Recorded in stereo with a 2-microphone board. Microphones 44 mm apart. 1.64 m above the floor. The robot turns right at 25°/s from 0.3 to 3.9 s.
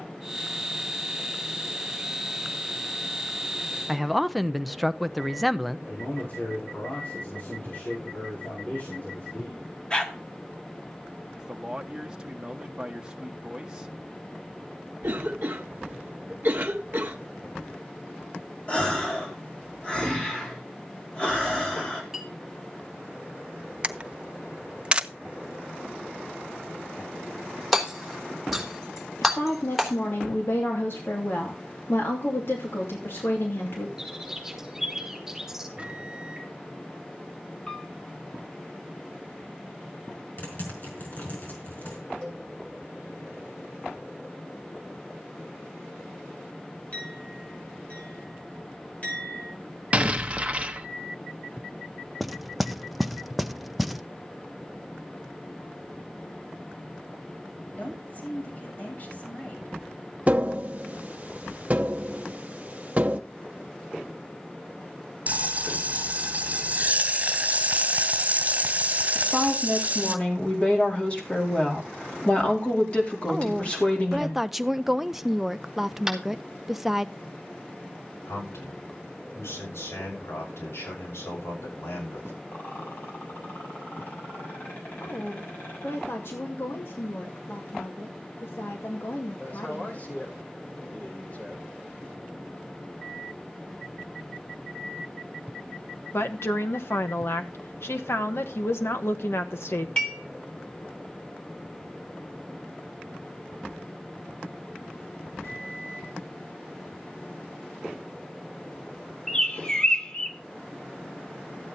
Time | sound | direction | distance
3.9 | a man speaking | centre (ahead or behind) | 0.7 m
5.9 | a man speaking | 45° left (ahead or behind) | 5.5 m
9.9 | a dog barking | 20° left (ahead or behind) | 1.4 m
11.3 | a man speaking | 20° right (ahead or behind) | 1.3 m
15.0 | a cough | 45° right (ahead or behind) | 0.8 m
18.7 | a gasp | 20° left (ahead or behind) | 4.5 m
22.1 | a clink | 10° right (ahead or behind) | 2.0 m
23.8 | a camera shutter | 20° right (ahead or behind) | 0.7 m
27.7 | hammering | centre (ahead or behind) | 3.5 m
29.2 | a woman speaking | 55° left (ahead or behind) | 3 m
34.0 | a bird | 10° right (ahead or behind) | 5.5 m
35.8 | a microwave | 25° right (ahead or behind) | 1.7 m
37.7 | a piano | 10° left (ahead or behind) | 2 m
40.4 | typing on a keyboard | 40° left (ahead or behind) | 4.5 m
42.2 | a cowbell | 15° left (ahead or behind) | 5 m
46.9 | a clink | 30° left (ahead or behind) | 5.5 m
49.9 | an explosion | 30° right (ahead or behind) | 1.0 m
52.2 | knocking | centre (ahead or behind) | 0.6 m
57.7 | a woman speaking | 35° left (ahead or behind) | 8 m
60.3 | tapping | 30° right (ahead or behind) | 1.0 m
65.3 | frying | 30° right (ahead or behind) | 2.0 m
69.2 | a woman speaking | 25° left (ahead or behind) | 4.5 m
73.3 | a woman speaking | 5° right (ahead or behind) | 0.7 m
76.1 | tapping | 10° right (ahead or behind) | 4 m
78.2 | a man speaking | 80° left | 6.5 m
82.5 | a rattle | 50° left (ahead or behind) | 7.5 m
85.0 | a woman speaking | 60° left (ahead or behind) | 2 m
89.4 | a man speaking | 35° left (ahead or behind) | 6 m
96.1 | a woman speaking | 65° left (ahead or behind) | 1.3 m
100.0 | dishes clattering | 15° left (ahead or behind) | 4 m
105.4 | a microwave | 70° left (ahead or behind) | 5 m
109.3 | a bird | 25° left (ahead or behind) | 1.5 m